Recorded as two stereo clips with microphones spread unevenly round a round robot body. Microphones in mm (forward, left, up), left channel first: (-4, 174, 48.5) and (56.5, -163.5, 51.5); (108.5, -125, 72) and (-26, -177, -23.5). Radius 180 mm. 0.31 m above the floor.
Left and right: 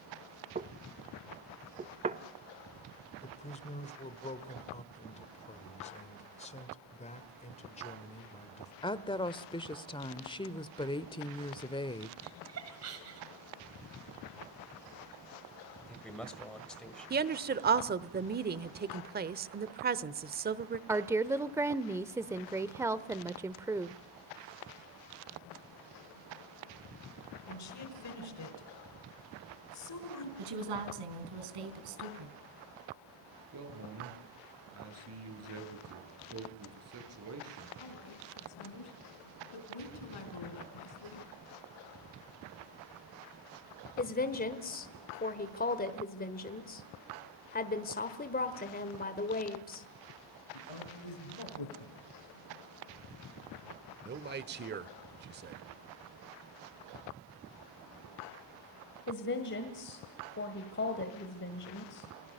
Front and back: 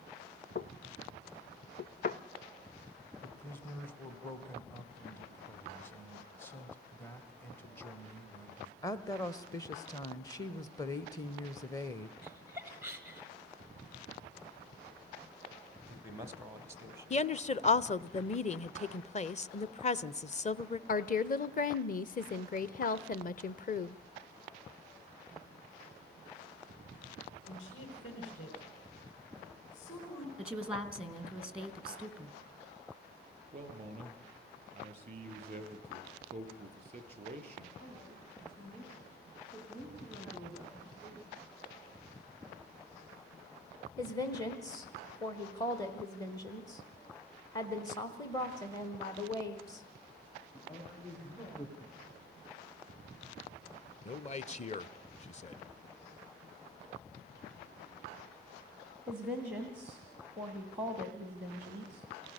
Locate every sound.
0.6 s knocking: 30° right, 0.9 m
3.2 s a man speaking: 150° left, 1.7 m
8.8 s a woman speaking: 150° left, 0.9 m
12.2 s laughter: 115° right, 2 m
15.8 s a man speaking: 175° right, 1.8 m
17.1 s a woman speaking: 50° right, 0.9 m
20.9 s a woman speaking: 10° right, 0.9 m
27.5 s a woman speaking: 65° left, 5 m
30.4 s a woman speaking: 85° right, 3.5 m
33.5 s a man speaking: 130° right, 5 m
37.8 s a woman speaking: 105° left, 5 m
44.0 s a woman speaking: 135° left, 1.4 m
50.5 s a man speaking: 100° left, 7 m
54.0 s a man speaking: 50° right, 1.0 m
59.1 s a woman speaking: 150° left, 1.8 m